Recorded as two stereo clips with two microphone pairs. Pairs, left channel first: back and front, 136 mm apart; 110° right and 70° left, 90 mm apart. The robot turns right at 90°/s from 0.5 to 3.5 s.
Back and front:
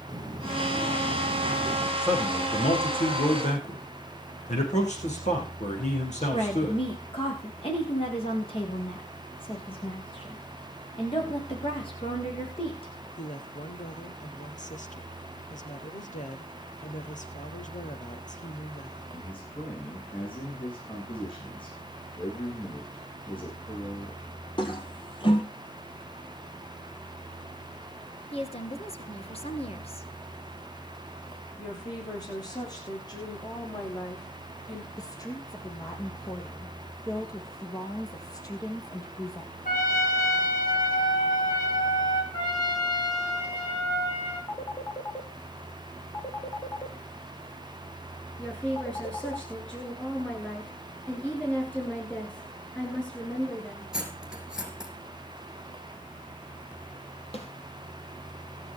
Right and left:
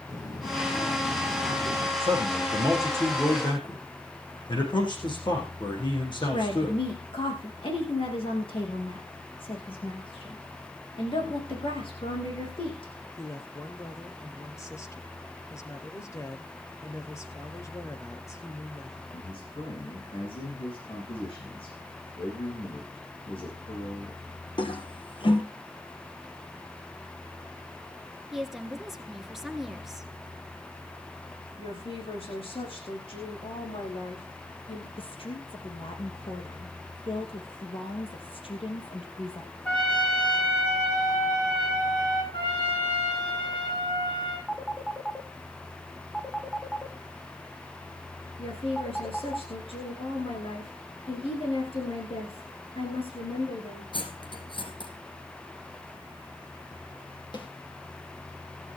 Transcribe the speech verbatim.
Suddenly, the multitude rode backward and approached the spot where he himself Bread, stood. Meat, coffee, anything that is on the table now, said his master. And don't let the grass grow under your feet. He left one brother and one sister. His mother was dead, and of his father's whereabouts he knew nothing. And his friend, as in his compositions, every note was a pearl. He has done business with me for some years. Your favors are such that during all my life, in the streets of the Latin Quarter, filled with throngs of students and prefects. Your favors are such that during all my life, and even after my death, I must remember them.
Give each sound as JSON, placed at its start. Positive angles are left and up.
{"t": 0.1, "sound": "a child speaking", "azimuth_deg": -60, "distance_m": 3.5}
{"t": 2.0, "sound": "a man speaking", "azimuth_deg": 80, "distance_m": 7.5}
{"t": 6.3, "sound": "a woman speaking", "azimuth_deg": -130, "distance_m": 6.5}
{"t": 13.2, "sound": "a woman speaking", "azimuth_deg": -165, "distance_m": 2.5}
{"t": 19.1, "sound": "a man speaking", "azimuth_deg": -125, "distance_m": 8.0}
{"t": 24.6, "sound": "a toilet flushing", "azimuth_deg": -130, "distance_m": 2.5}
{"t": 28.3, "sound": "a woman speaking", "azimuth_deg": 155, "distance_m": 2.0}
{"t": 31.6, "sound": "a woman speaking", "azimuth_deg": -120, "distance_m": 8.0}
{"t": 35.0, "sound": "a woman speaking", "azimuth_deg": -115, "distance_m": 3.0}
{"t": 39.6, "sound": "a trumpet", "azimuth_deg": 170, "distance_m": 4.0}
{"t": 42.3, "sound": "a trumpet", "azimuth_deg": -120, "distance_m": 7.5}
{"t": 44.5, "sound": "a phone ringing", "azimuth_deg": 160, "distance_m": 1.0}
{"t": 48.4, "sound": "a woman speaking", "azimuth_deg": -100, "distance_m": 9.5}
{"t": 53.9, "sound": "cutlery clinking", "azimuth_deg": -85, "distance_m": 4.0}
{"t": 57.3, "sound": "a snare drum", "azimuth_deg": -140, "distance_m": 3.5}